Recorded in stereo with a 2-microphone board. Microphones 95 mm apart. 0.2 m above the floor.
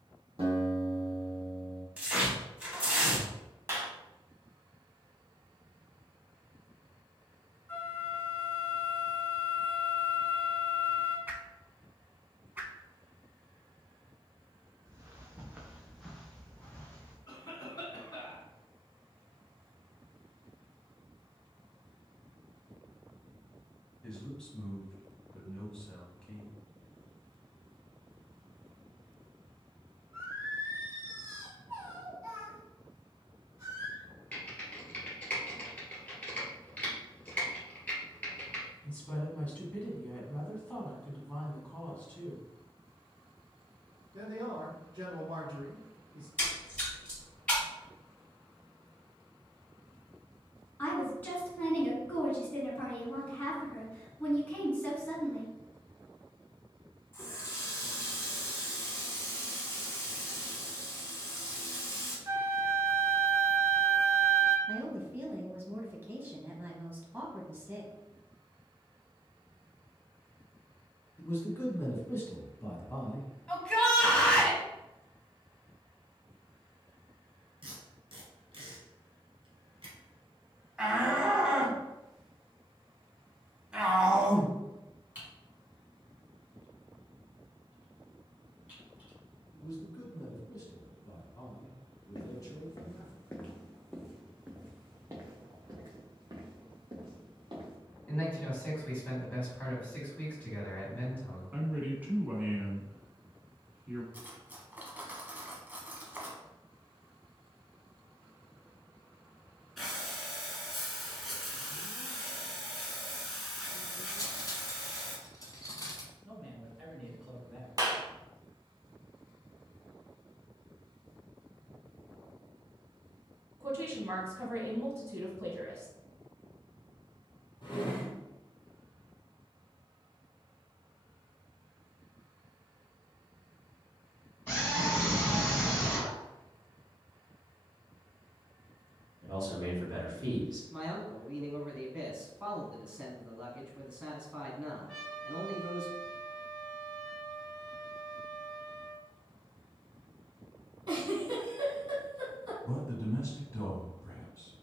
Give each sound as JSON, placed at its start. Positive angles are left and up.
{"t": 0.4, "sound": "a guitar", "side_deg": -85, "distance_m": 1.9}
{"t": 2.0, "sound": "tearing paper", "side_deg": -15, "distance_m": 1.4}
{"t": 3.7, "sound": "a clap", "side_deg": -25, "distance_m": 1.1}
{"t": 7.7, "sound": "a flute", "side_deg": 20, "distance_m": 0.8}
{"t": 11.3, "sound": "a whoosh", "side_deg": -20, "distance_m": 0.5}
{"t": 14.8, "sound": "footsteps", "side_deg": -35, "distance_m": 1.5}
{"t": 17.3, "sound": "a cough", "side_deg": 40, "distance_m": 1.9}
{"t": 24.0, "sound": "a man speaking", "side_deg": 10, "distance_m": 1.1}
{"t": 30.1, "sound": "singing", "side_deg": -30, "distance_m": 1.8}
{"t": 34.3, "sound": "typing on a keyboard", "side_deg": 15, "distance_m": 1.8}
{"t": 38.8, "sound": "a woman speaking", "side_deg": 15, "distance_m": 1.5}
{"t": 44.1, "sound": "a man speaking", "side_deg": -55, "distance_m": 1.6}
{"t": 46.4, "sound": "a splash", "side_deg": 15, "distance_m": 1.7}
{"t": 50.8, "sound": "a woman speaking", "side_deg": 20, "distance_m": 1.9}
{"t": 57.1, "sound": "a running tap", "side_deg": 30, "distance_m": 1.2}
{"t": 62.3, "sound": "a flute", "side_deg": -25, "distance_m": 0.6}
{"t": 64.7, "sound": "a woman speaking", "side_deg": -20, "distance_m": 1.0}
{"t": 71.2, "sound": "a man speaking", "side_deg": 25, "distance_m": 1.3}
{"t": 73.5, "sound": "a shout", "side_deg": 10, "distance_m": 1.1}
{"t": 77.6, "sound": "tape being pulled", "side_deg": -65, "distance_m": 1.8}
{"t": 80.8, "sound": "a shout", "side_deg": -10, "distance_m": 1.0}
{"t": 85.2, "sound": "typing on a keyboard", "side_deg": -20, "distance_m": 1.9}
{"t": 89.5, "sound": "a man speaking", "side_deg": 40, "distance_m": 1.8}
{"t": 92.2, "sound": "footsteps", "side_deg": 50, "distance_m": 1.3}
{"t": 98.1, "sound": "a man speaking", "side_deg": 15, "distance_m": 1.7}
{"t": 101.5, "sound": "a man speaking", "side_deg": -20, "distance_m": 1.7}
{"t": 104.1, "sound": "cutlery clinking", "side_deg": -20, "distance_m": 0.8}
{"t": 109.8, "sound": "breathing", "side_deg": 0, "distance_m": 1.1}
{"t": 114.2, "sound": "cutlery clinking", "side_deg": 40, "distance_m": 1.0}
{"t": 116.2, "sound": "a man speaking", "side_deg": -5, "distance_m": 1.9}
{"t": 117.8, "sound": "a clap", "side_deg": -40, "distance_m": 1.0}
{"t": 123.6, "sound": "a woman speaking", "side_deg": -25, "distance_m": 1.2}
{"t": 127.6, "sound": "a drawer", "side_deg": 60, "distance_m": 1.2}
{"t": 134.5, "sound": "a scream", "side_deg": 25, "distance_m": 1.3}
{"t": 139.2, "sound": "a man speaking", "side_deg": -45, "distance_m": 1.7}
{"t": 140.7, "sound": "a man speaking", "side_deg": -10, "distance_m": 1.3}
{"t": 144.9, "sound": "a trumpet", "side_deg": 10, "distance_m": 1.3}
{"t": 150.9, "sound": "a giggle", "side_deg": -55, "distance_m": 2.0}
{"t": 152.6, "sound": "a man speaking", "side_deg": 35, "distance_m": 1.8}